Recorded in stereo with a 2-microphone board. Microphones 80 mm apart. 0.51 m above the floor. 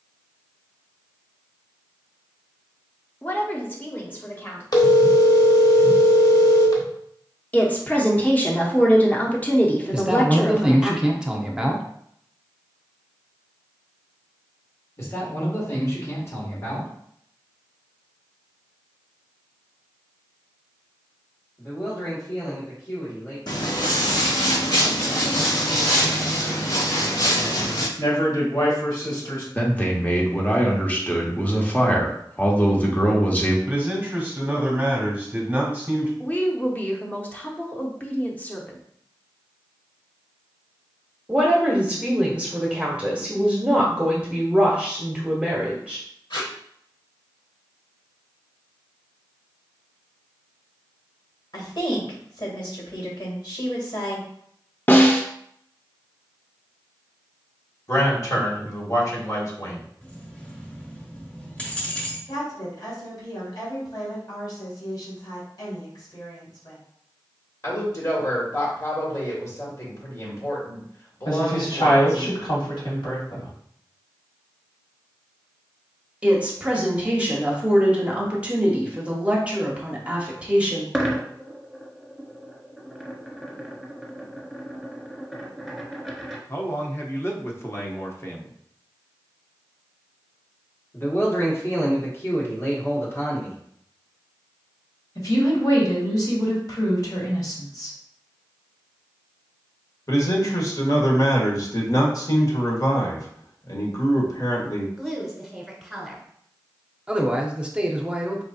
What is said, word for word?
Whatever his feelings for the Count, its presentation afforded an opportunity for the lecturer. Is that one of the things you can't tell me about? Is that one of the things you can't tell me about? The bewildering feeling of vacuity late. Never did wife or sisters. Then they made what I understood was a fire, although the girl was able. But his interest in other matters did not seem to. We will be her most humble, obedient servant. Whatever his feelings for the Countess, he was not going to be rushed into a marriage. I think, said Mister Peterkin, she would say. Graham turned and the watching lights waned. That's been S O P on every planet our association's had any experience with. I looked it over, thought probably it was something pretty important. As if his child should comfort him, Bertha. Its presentation afforded an opportunity for the lecture upon affectation. How long have you lived with the Langmore family? The bewildering feeling of vacuity laid hold upon me. If you had waited, Lucy would have proved her innocence. But his interest in other matters did not seem to revive, and he grew apparently. Blue is the favorite color. Otherwise, the state is wide open.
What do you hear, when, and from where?
3.2 s a woman speaking: 20° left (ahead or behind), 0.9 m; by 4.6 s 30° left (ahead or behind), 1.8 m
4.7 s a phone ringing: 60° left (ahead or behind), 1.2 m
7.5 s a woman speaking: 20° left (ahead or behind), 0.8 m
9.9 s a man speaking: 10° right (ahead or behind), 0.7 m
15.0 s a man speaking: 30° left (ahead or behind), 1.9 m
21.6 s a man speaking: 40° left (ahead or behind), 1.7 m
23.5 s footsteps: 60° left (ahead or behind), 1.2 m; by 27.9 s 50° left (ahead or behind), 3.5 m
28.0 s a man speaking: 55° left (ahead or behind), 2.5 m
29.6 s a man speaking: 20° left (ahead or behind), 1.0 m
33.7 s a man speaking: 20° right (ahead or behind), 1.5 m
36.2 s a woman speaking: 20° left (ahead or behind), 0.8 m
41.3 s a woman speaking: 10° right (ahead or behind), 1.2 m
46.3 s tape being pulled: 75° left (ahead or behind), 0.9 m
51.5 s a woman speaking: 65° left (ahead or behind), 2 m
54.9 s a snare drum: 25° left (ahead or behind), 0.6 m
57.9 s a man speaking: 45° left (ahead or behind), 1.8 m
60.0 s keys jangling: 15° left (ahead or behind), 1.0 m
62.3 s a woman speaking: 60° left (ahead or behind), 2.0 m
67.6 s a woman speaking: 40° left (ahead or behind), 1.9 m
71.2 s a woman speaking: 65° left (ahead or behind), 2 m
76.2 s a woman speaking: 15° right (ahead or behind), 1.0 m
80.9 s a dropped coin: centre (ahead or behind), 0.9 m
86.5 s a man speaking: 30° left (ahead or behind), 0.8 m
90.9 s a man speaking: 30° left (ahead or behind), 1.2 m
95.2 s a woman speaking: 50° left (ahead or behind), 2 m
100.1 s a man speaking: 50° left (ahead or behind), 1.4 m
105.0 s a woman speaking: centre (ahead or behind), 1.4 m
107.1 s a man speaking: 15° right (ahead or behind), 0.6 m